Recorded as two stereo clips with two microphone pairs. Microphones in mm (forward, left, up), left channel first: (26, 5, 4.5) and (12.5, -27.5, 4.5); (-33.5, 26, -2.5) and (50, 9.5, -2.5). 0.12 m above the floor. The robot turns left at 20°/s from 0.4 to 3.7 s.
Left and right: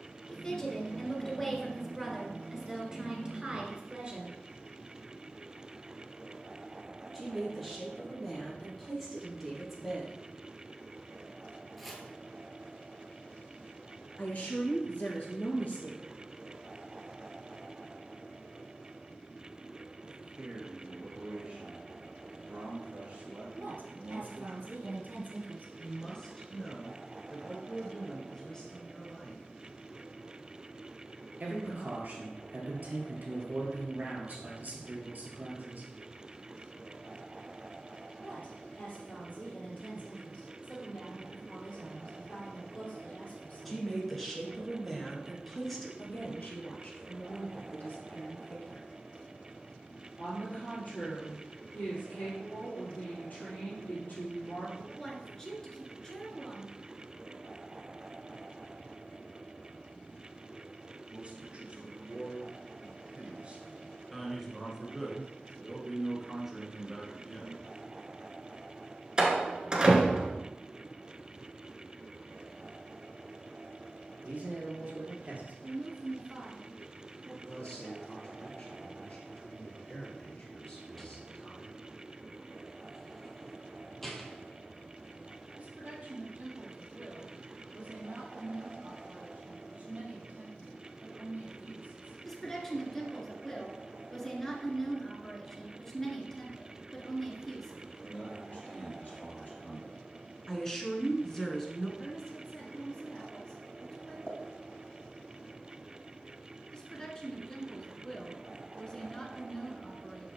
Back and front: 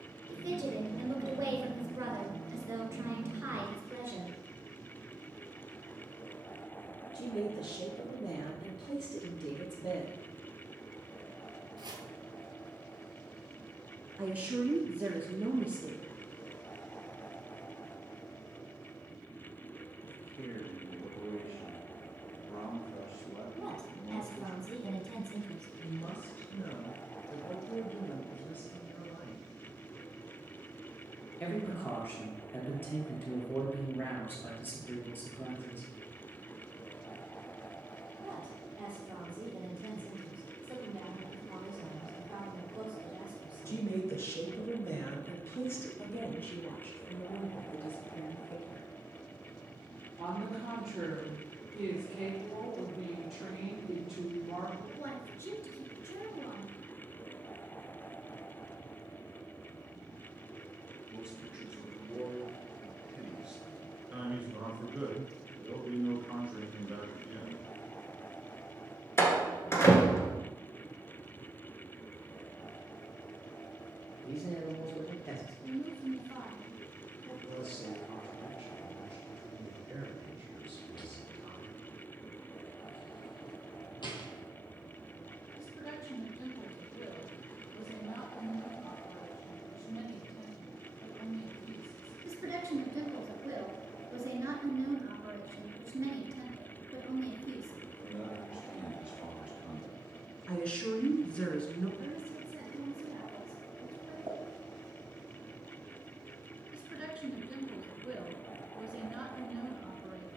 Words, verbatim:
He fidgeted and looked away from his brother, as though trying to hide his pleasure. She made the shape of a man and placed it in David's bed. I assure you there is no mistake. Here in the liberation, Bromflesh slept. What? Asked Ronzi in intense interest. You must know that what you are doing is risking your life. Every precaution had been taken to avoid being roused by disagreeable surprises. What? Asked Ronzi in intense interest, slipping down at his father's arms and following closely as for She made the shape of a man and placed it again. She watched from the window the disappearing figure. On the contrary, he is capable of being trained into martial. What for Jim to keep the journal on? Those pictures of the war are hideous. Time he's gone for good. There'll be no contrary him back again. These animals were protected. Removed from the farm. What does say contradiction between the heritagers of this time? This production of Temple to Thrill was a not unknown operation which many attempted, but only a few succeeded. This production of Dimples at Will was a not unknown operation which many attempted, but only a few succeeded. I understand his father's conduct. I assure you there is no... This production of Dimples at Will was a not unknown operation.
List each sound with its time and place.
0.3 s a woman speaking: 5° left, 1.4 m; by 4.3 s 60° right, 1.4 m
7.1 s a woman speaking: 160° left, 3.5 m
11.8 s chopping: 15° right, 1.2 m
14.2 s a woman speaking: 55° left, 2.5 m
20.0 s a man speaking: 150° right, 2.5 m
23.6 s a woman speaking: 110° right, 2.5 m
25.8 s a woman speaking: 125° left, 1.2 m
31.4 s a man speaking: 130° right, 2 m
38.2 s a woman speaking: 60° left, 3 m
43.6 s a woman speaking: 150° left, 1.8 m
46.0 s a woman speaking: 105° left, 2 m
50.2 s a woman speaking: 80° left, 3.5 m
55.0 s a woman speaking: 130° left, 1.4 m
61.1 s a man speaking: 85° right, 1.7 m
64.1 s a man speaking: 35° right, 1.5 m
69.2 s a door slam: 165° right, 1.3 m
74.2 s a man speaking: 140° right, 2.5 m
75.6 s a woman speaking: 110° right, 1.4 m
77.4 s a man speaking: 40° left, 2.5 m
81.0 s a rattle: 150° left, 1.0 m
85.6 s a woman speaking: 145° right, 3 m
92.2 s a woman speaking: straight ahead, 1.6 m
97.8 s a man speaking: 60° left, 3 m
100.5 s a woman speaking: 120° left, 1.2 m
102.0 s a woman speaking: 25° left, 1.7 m
104.3 s a pop: 10° left, 2.5 m
106.7 s a woman speaking: 40° left, 1.1 m